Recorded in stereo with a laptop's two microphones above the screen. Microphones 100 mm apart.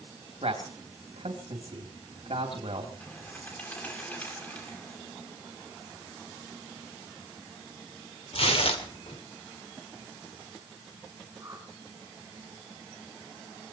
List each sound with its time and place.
0.4 s a man speaking: 80° right, 3 m
3.0 s a bird: 15° left (ahead or behind), 6.5 m
8.3 s tearing paper: 65° left (ahead or behind), 2 m
11.4 s a whoosh: 30° right (ahead or behind), 7.5 m